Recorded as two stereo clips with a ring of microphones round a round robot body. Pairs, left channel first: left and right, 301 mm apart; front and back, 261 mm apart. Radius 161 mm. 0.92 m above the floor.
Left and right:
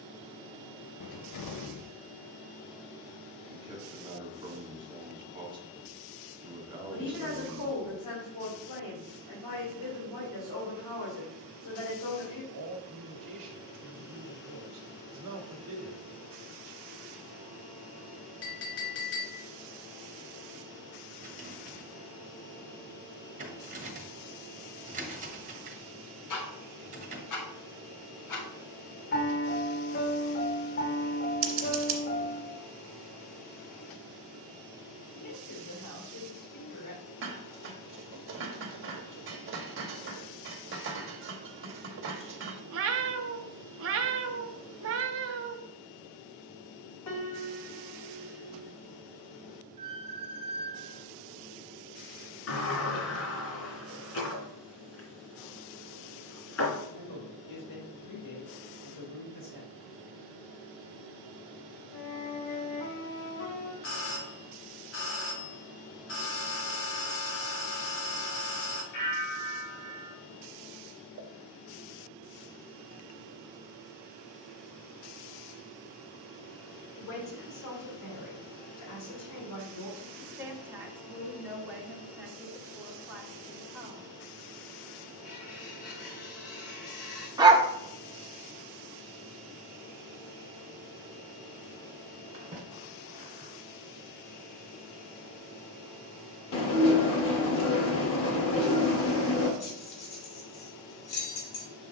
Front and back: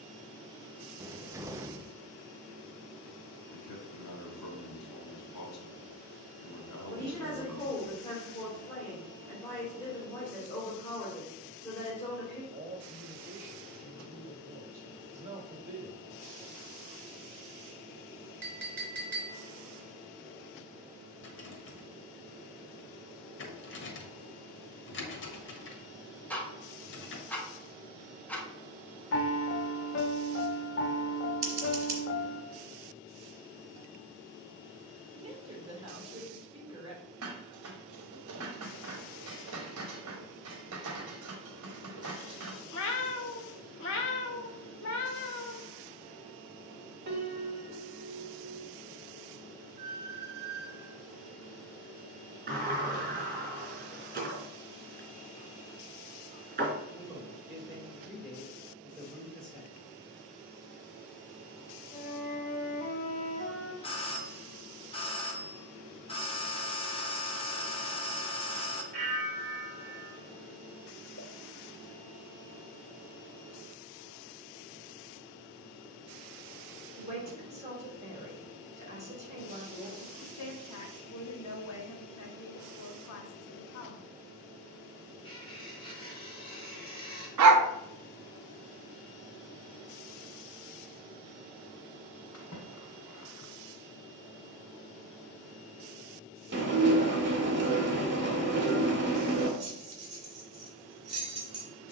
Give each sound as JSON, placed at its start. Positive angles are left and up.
{"t": 1.0, "sound": "a cupboard door", "azimuth_deg": 100, "distance_m": 0.7}
{"t": 3.5, "sound": "a man speaking", "azimuth_deg": -15, "distance_m": 1.7}
{"t": 6.9, "sound": "a woman speaking", "azimuth_deg": 80, "distance_m": 3.0}
{"t": 12.5, "sound": "a man speaking", "azimuth_deg": -115, "distance_m": 1.3}
{"t": 18.4, "sound": "a clink", "azimuth_deg": 130, "distance_m": 3.0}
{"t": 21.2, "sound": "a rattle", "azimuth_deg": -30, "distance_m": 1.4}
{"t": 26.3, "sound": "ticking", "azimuth_deg": 85, "distance_m": 1.7}
{"t": 29.1, "sound": "a piano", "azimuth_deg": 35, "distance_m": 0.5}
{"t": 31.4, "sound": "scissors", "azimuth_deg": -125, "distance_m": 1.0}
{"t": 35.1, "sound": "a woman speaking", "azimuth_deg": 110, "distance_m": 3.5}
{"t": 37.2, "sound": "dishes clattering", "azimuth_deg": -140, "distance_m": 1.1}
{"t": 42.7, "sound": "a cat meowing", "azimuth_deg": -45, "distance_m": 0.6}
{"t": 47.1, "sound": "a piano", "azimuth_deg": 130, "distance_m": 1.7}
{"t": 49.8, "sound": "a squeak", "azimuth_deg": -160, "distance_m": 1.2}
{"t": 52.5, "sound": "a sliding door", "azimuth_deg": 130, "distance_m": 3.0}
{"t": 56.9, "sound": "a man speaking", "azimuth_deg": 90, "distance_m": 3.5}
{"t": 61.9, "sound": "a flute", "azimuth_deg": 60, "distance_m": 1.5}
{"t": 63.8, "sound": "a doorbell", "azimuth_deg": 65, "distance_m": 1.5}
{"t": 68.9, "sound": "a bell", "azimuth_deg": 125, "distance_m": 3.5}
{"t": 71.2, "sound": "a pop", "azimuth_deg": -45, "distance_m": 1.0}
{"t": 77.0, "sound": "a man speaking", "azimuth_deg": 120, "distance_m": 3.5}
{"t": 80.2, "sound": "a woman speaking", "azimuth_deg": -5, "distance_m": 1.3}
{"t": 85.2, "sound": "cutlery clinking", "azimuth_deg": 70, "distance_m": 2.5}
{"t": 87.4, "sound": "a dog barking", "azimuth_deg": -165, "distance_m": 0.5}
{"t": 92.3, "sound": "a splash", "azimuth_deg": -25, "distance_m": 1.3}
{"t": 96.5, "sound": "dishes clattering", "azimuth_deg": 135, "distance_m": 1.7}
{"t": 99.6, "sound": "keys jangling", "azimuth_deg": 115, "distance_m": 3.0}